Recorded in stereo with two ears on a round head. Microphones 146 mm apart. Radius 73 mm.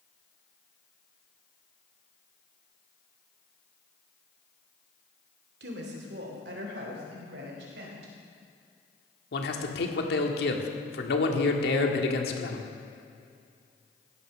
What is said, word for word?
One has to take what they'll give, for no one here dare bid against ground.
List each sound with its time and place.
5.6 s a woman speaking: 70° right (ahead or behind), 2.5 m; by 8.1 s 75° right (ahead or behind), 4.5 m
9.3 s a man speaking: 70° left (ahead or behind), 1.8 m